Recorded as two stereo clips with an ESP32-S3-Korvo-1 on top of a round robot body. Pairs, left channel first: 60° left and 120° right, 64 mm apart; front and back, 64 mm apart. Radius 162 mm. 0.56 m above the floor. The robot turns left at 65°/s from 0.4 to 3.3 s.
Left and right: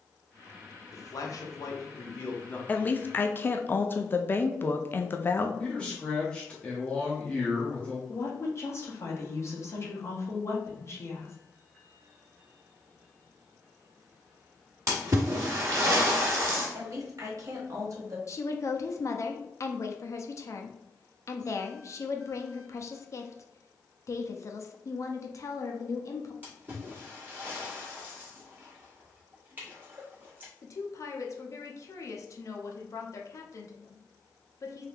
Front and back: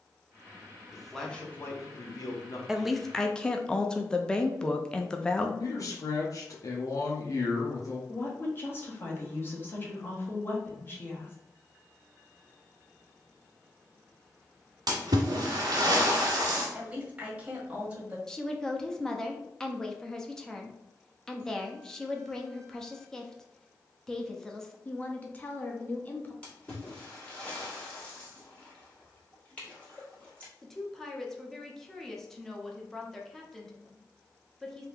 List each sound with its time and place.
0.9 s a man speaking: 95° left, 1.2 m; by 2.6 s 10° right, 1.2 m
2.7 s a woman speaking: 105° left, 0.7 m; by 5.5 s 65° left, 0.7 m
5.6 s a man speaking: 10° right, 1.0 m
8.1 s a woman speaking: 40° left, 1.7 m
14.9 s a splash: 165° right, 1.0 m
16.8 s a woman speaking: 115° right, 1.6 m
18.3 s a woman speaking: 80° left, 0.8 m
24.9 s a woman speaking: 55° left, 1.1 m
26.4 s a splash: 65° right, 2 m
30.6 s a woman speaking: 80° left, 1.0 m